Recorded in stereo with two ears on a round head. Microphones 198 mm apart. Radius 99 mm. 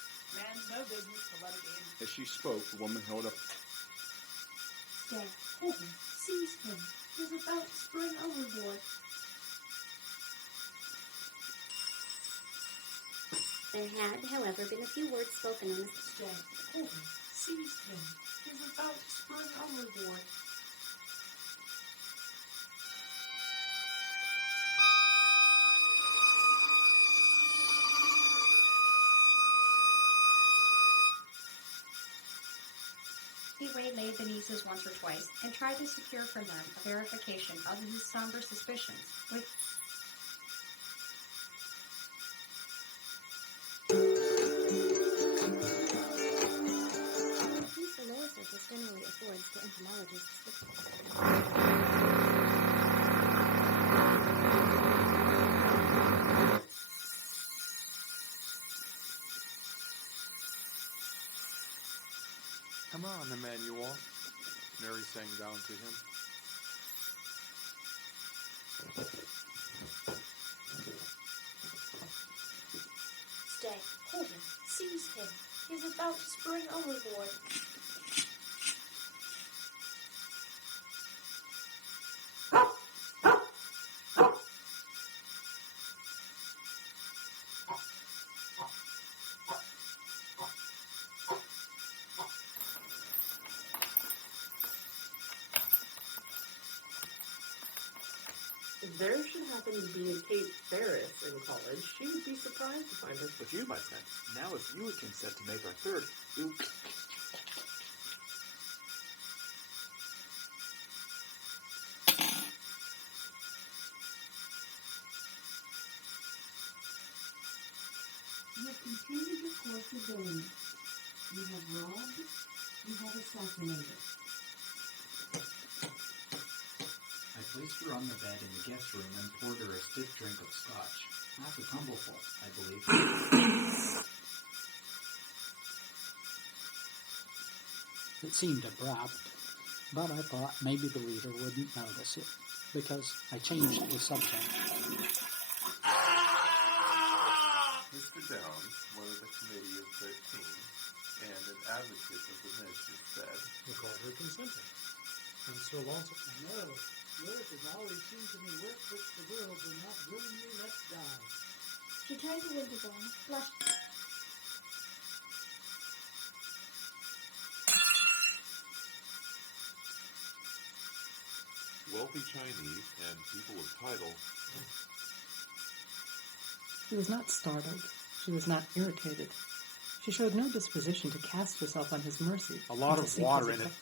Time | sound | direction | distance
0.3 | a woman speaking | 45° left (ahead or behind) | 3 m
2.0 | a man speaking | 5° right (ahead or behind) | 0.9 m
3.5 | a squeak | 30° left (ahead or behind) | 6 m
5.0 | a woman speaking | 45° left (ahead or behind) | 4 m
11.7 | a bell | 60° left (ahead or behind) | 1.3 m
13.7 | a woman speaking | 40° right (ahead or behind) | 1.2 m
16.0 | a woman speaking | 70° left (ahead or behind) | 4 m
22.9 | a violin | 5° left (ahead or behind) | 0.9 m
24.8 | a violin | 20° left (ahead or behind) | 0.9 m
33.6 | a woman speaking | 50° left (ahead or behind) | 2.5 m
39.5 | keys jangling | 20° left (ahead or behind) | 0.8 m
43.9 | a guitar | 45° left (ahead or behind) | 1.5 m
47.8 | a woman speaking | 40° right (ahead or behind) | 1.1 m
50.6 | a drill | 85° right | 0.8 m
56.7 | laughter | 10° left (ahead or behind) | 3 m
62.9 | a man speaking | centre (ahead or behind) | 0.7 m
66.8 | a doorbell | 40° left (ahead or behind) | 4 m
68.8 | footsteps | 35° left (ahead or behind) | 1.9 m
73.5 | a woman speaking | centre (ahead or behind) | 3 m
77.5 | a bird | 35° left (ahead or behind) | 1.4 m
82.5 | a dog barking | 75° right (ahead or behind) | 1.4 m
87.7 | ticking | 25° left (ahead or behind) | 2.5 m
92.6 | keys jangling | 10° left (ahead or behind) | 1.0 m
98.8 | a woman speaking | 55° right (ahead or behind) | 1.6 m
103.4 | a man speaking | 15° right (ahead or behind) | 1.2 m
106.6 | running footsteps | 20° left (ahead or behind) | 3.5 m
112.1 | cutlery clinking | 30° left (ahead or behind) | 0.6 m
118.6 | a woman speaking | 15° left (ahead or behind) | 4.5 m
125.3 | hammering | 45° left (ahead or behind) | 5.5 m
127.3 | a man speaking | 25° left (ahead or behind) | 4.5 m
132.9 | throat clearing | 10° right (ahead or behind) | 0.6 m
138.2 | a man speaking | 20° left (ahead or behind) | 0.8 m
143.5 | a toilet flushing | 35° right (ahead or behind) | 1.7 m
145.8 | a scream | 45° left (ahead or behind) | 5.5 m
147.9 | a man speaking | 10° left (ahead or behind) | 3 m
153.7 | a man speaking | 55° left (ahead or behind) | 1.3 m
156.2 | a man speaking | 30° left (ahead or behind) | 5 m
162.1 | a woman speaking | 30° left (ahead or behind) | 1.4 m
163.6 | a clink | 60° left (ahead or behind) | 1.3 m
167.7 | dishes clattering | 10° right (ahead or behind) | 1.8 m
171.9 | a man speaking | 35° left (ahead or behind) | 1.5 m
174.5 | tearing paper | 45° left (ahead or behind) | 5 m
176.9 | a woman speaking | 30° right (ahead or behind) | 0.9 m
182.7 | a man speaking | 20° left (ahead or behind) | 0.7 m